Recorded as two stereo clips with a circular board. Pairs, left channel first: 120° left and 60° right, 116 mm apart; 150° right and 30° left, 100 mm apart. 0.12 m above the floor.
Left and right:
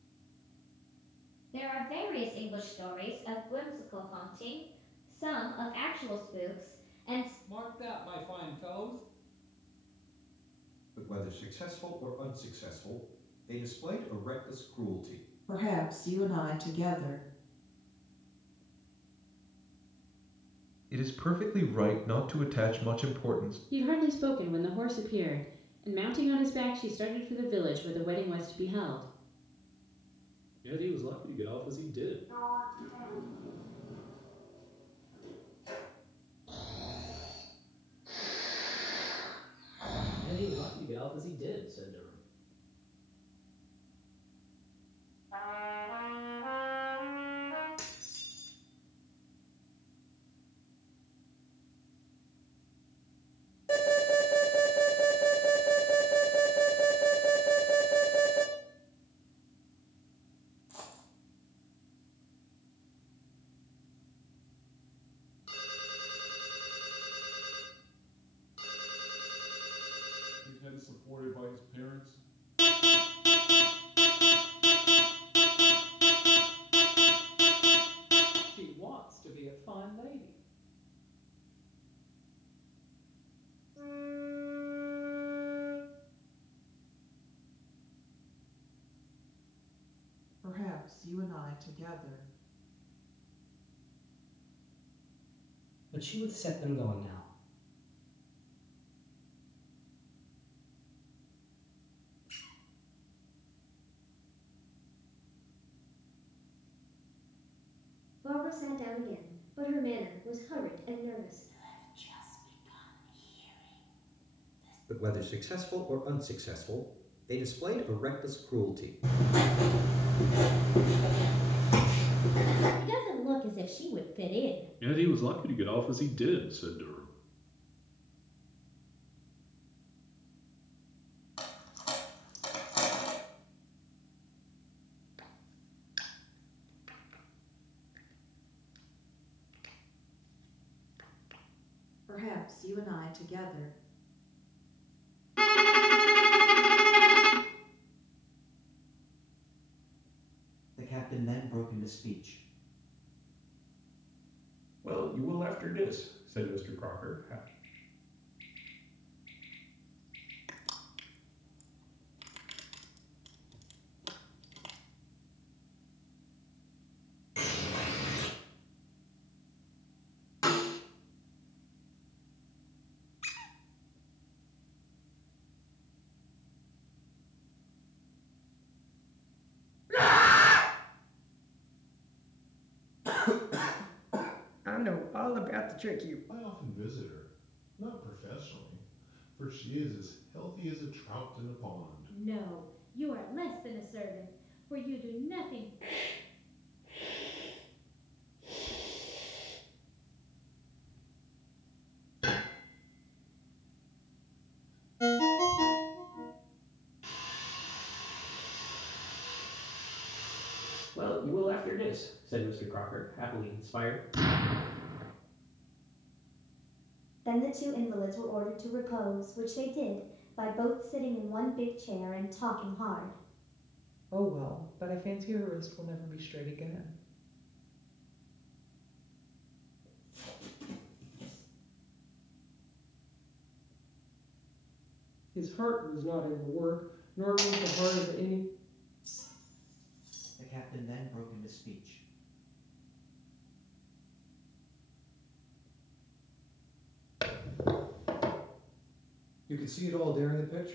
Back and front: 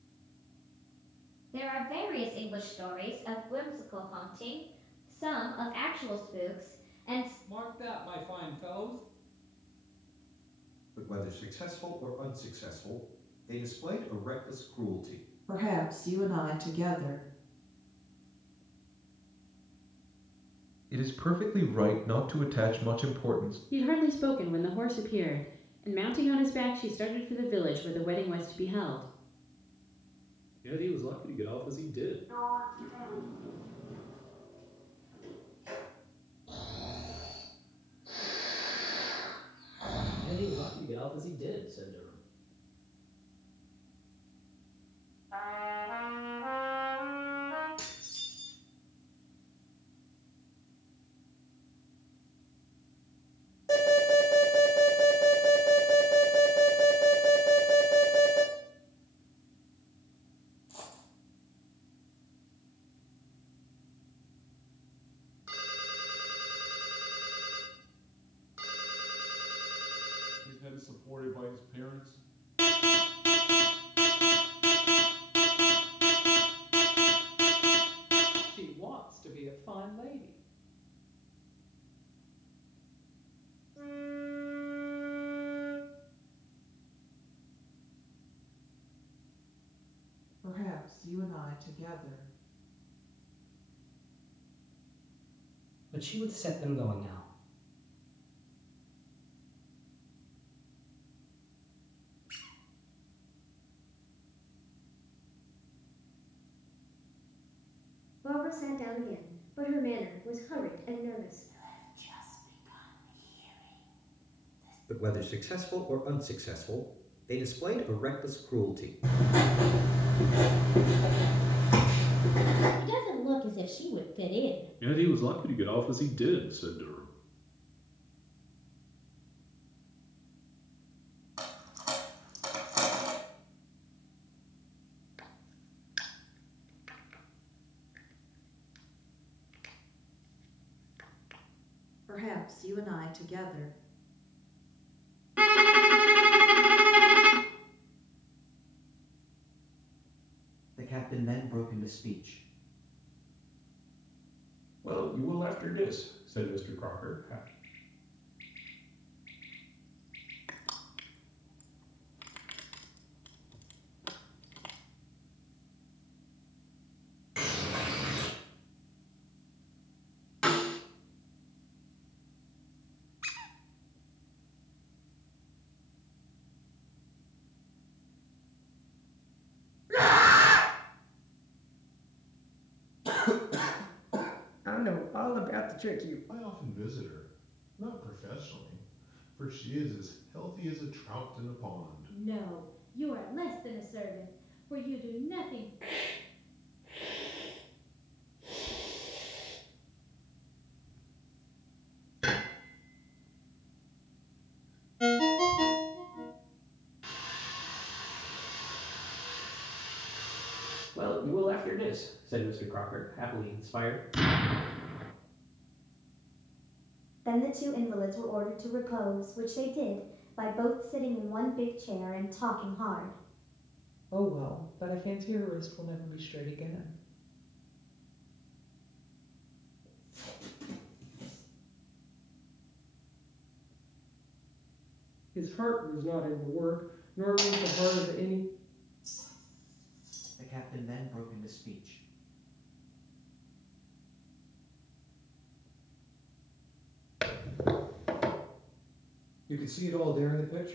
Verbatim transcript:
There are various English stories of whimsical haunting, some of actual spooks, and Mark that, my fine fellows. But whether successful or unsuccessful, they displayed a reckless cruelty. Perhaps you and I together. It is perfectly right not to attach much importance. He had hardly spoken when the horse appeared, and mounting on his back, she started for the village where the wedding was to be held. And he was lucky to get off as he did. And he was lucky to get off as he did, said Durham. Had is supported by his parents. She wants to be a fine lady. Perhaps you and I together. But she would set them going now. Barbara sat down again, but her manner was hurried and nervous. You have just begun hearing. But whether successful or unsuccessful, they displayed a reckless cruelty. She doesn't look as if she would fit in. And he was lucky to get off as he did, said Durham. Perhaps you and I together. The captain then broke into speech. Well, you will after this, said Mister Crocker. I know all about the trick you... I often visit her. Not professionally, for she is as healthy as a trout in a pond. No, you are less than a servant, for you do nothing... Well, you will after this, said Mister Crocker, happily inspired. Then the two invalids were ordered to repose, which they did, by both sitting in one big chair and talking hard. Oh well, but I fancy her wrist will never be straight again. His heart was not able to work, nor was the heart of any... The captain then broke into speech. You can see it all there in the picture.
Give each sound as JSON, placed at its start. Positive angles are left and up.
{"t": 1.5, "sound": "a woman speaking", "azimuth_deg": 100, "distance_m": 3.5}
{"t": 7.5, "sound": "a man speaking", "azimuth_deg": 165, "distance_m": 2.0}
{"t": 11.0, "sound": "a man speaking", "azimuth_deg": 155, "distance_m": 5.5}
{"t": 15.5, "sound": "a woman speaking", "azimuth_deg": 100, "distance_m": 3.0}
{"t": 20.9, "sound": "a man speaking", "azimuth_deg": 5, "distance_m": 1.2}
{"t": 23.7, "sound": "a woman speaking", "azimuth_deg": -95, "distance_m": 1.5}
{"t": 30.6, "sound": "a man speaking", "azimuth_deg": -95, "distance_m": 1.6}
{"t": 32.3, "sound": "a sliding door", "azimuth_deg": 100, "distance_m": 2.5}
{"t": 36.5, "sound": "snoring", "azimuth_deg": -155, "distance_m": 4.5}
{"t": 40.2, "sound": "a man speaking", "azimuth_deg": 170, "distance_m": 3.0}
{"t": 45.3, "sound": "a trumpet", "azimuth_deg": 110, "distance_m": 5.0}
{"t": 47.8, "sound": "dishes clattering", "azimuth_deg": -175, "distance_m": 3.0}
{"t": 53.7, "sound": "an alarm", "azimuth_deg": 155, "distance_m": 5.0}
{"t": 60.7, "sound": "a dropped coin", "azimuth_deg": -170, "distance_m": 3.0}
{"t": 65.5, "sound": "a ringtone", "azimuth_deg": 100, "distance_m": 3.5}
{"t": 70.5, "sound": "a man speaking", "azimuth_deg": 110, "distance_m": 3.5}
{"t": 72.6, "sound": "an alarm", "azimuth_deg": 155, "distance_m": 2.0}
{"t": 78.5, "sound": "a woman speaking", "azimuth_deg": 135, "distance_m": 2.5}
{"t": 83.8, "sound": "a flute", "azimuth_deg": -55, "distance_m": 1.0}
{"t": 90.4, "sound": "a woman speaking", "azimuth_deg": -145, "distance_m": 4.5}
{"t": 95.9, "sound": "a man speaking", "azimuth_deg": 115, "distance_m": 3.5}
{"t": 102.3, "sound": "a squeak", "azimuth_deg": 105, "distance_m": 4.0}
{"t": 108.2, "sound": "a woman speaking", "azimuth_deg": -95, "distance_m": 1.8}
{"t": 111.5, "sound": "whispering", "azimuth_deg": 95, "distance_m": 3.5}
{"t": 114.9, "sound": "a man speaking", "azimuth_deg": -100, "distance_m": 1.9}
{"t": 119.0, "sound": "writing", "azimuth_deg": 145, "distance_m": 5.0}
{"t": 122.8, "sound": "a woman speaking", "azimuth_deg": -170, "distance_m": 2.0}
{"t": 124.8, "sound": "a man speaking", "azimuth_deg": 180, "distance_m": 1.5}
{"t": 131.4, "sound": "a dropped coin", "azimuth_deg": 85, "distance_m": 1.5}
{"t": 135.2, "sound": "a crack", "azimuth_deg": -45, "distance_m": 2.0}
{"t": 142.1, "sound": "a woman speaking", "azimuth_deg": 125, "distance_m": 1.8}
{"t": 145.4, "sound": "a violin", "azimuth_deg": 60, "distance_m": 0.5}
{"t": 150.8, "sound": "a man speaking", "azimuth_deg": 140, "distance_m": 4.0}
{"t": 154.8, "sound": "a man speaking", "azimuth_deg": -125, "distance_m": 2.5}
{"t": 157.5, "sound": "a bird", "azimuth_deg": 155, "distance_m": 2.5}
{"t": 160.5, "sound": "crushing", "azimuth_deg": -75, "distance_m": 0.8}
{"t": 167.4, "sound": "a bird", "azimuth_deg": 110, "distance_m": 2.5}
{"t": 170.4, "sound": "a snare drum", "azimuth_deg": 135, "distance_m": 0.9}
{"t": 173.2, "sound": "a squeak", "azimuth_deg": 95, "distance_m": 0.9}
{"t": 179.9, "sound": "a scream", "azimuth_deg": 65, "distance_m": 1.3}
{"t": 183.1, "sound": "a cough", "azimuth_deg": -170, "distance_m": 3.5}
{"t": 184.7, "sound": "a man speaking", "azimuth_deg": -145, "distance_m": 1.5}
{"t": 186.3, "sound": "a man speaking", "azimuth_deg": 120, "distance_m": 4.0}
{"t": 192.1, "sound": "a woman speaking", "azimuth_deg": 180, "distance_m": 1.6}
{"t": 195.8, "sound": "a hiss", "azimuth_deg": 120, "distance_m": 2.5}
{"t": 198.7, "sound": "knocking", "azimuth_deg": 115, "distance_m": 1.4}
{"t": 205.0, "sound": "a ringtone", "azimuth_deg": 135, "distance_m": 0.5}
{"t": 207.0, "sound": "sawing", "azimuth_deg": 125, "distance_m": 2.5}
{"t": 210.9, "sound": "a man speaking", "azimuth_deg": 140, "distance_m": 3.5}
{"t": 214.1, "sound": "an explosion", "azimuth_deg": -50, "distance_m": 0.7}
{"t": 217.2, "sound": "a woman speaking", "azimuth_deg": 140, "distance_m": 4.5}
{"t": 224.1, "sound": "a woman speaking", "azimuth_deg": -125, "distance_m": 2.0}
{"t": 229.8, "sound": "tape being pulled", "azimuth_deg": 150, "distance_m": 3.0}
{"t": 235.3, "sound": "a woman speaking", "azimuth_deg": 145, "distance_m": 1.5}
{"t": 237.4, "sound": "a dropped coin", "azimuth_deg": 175, "distance_m": 4.0}
{"t": 239.0, "sound": "a clink", "azimuth_deg": 155, "distance_m": 2.5}
{"t": 240.4, "sound": "a man speaking", "azimuth_deg": 115, "distance_m": 4.0}
{"t": 247.2, "sound": "a toilet flushing", "azimuth_deg": 125, "distance_m": 1.0}
{"t": 249.5, "sound": "a man speaking", "azimuth_deg": 165, "distance_m": 3.0}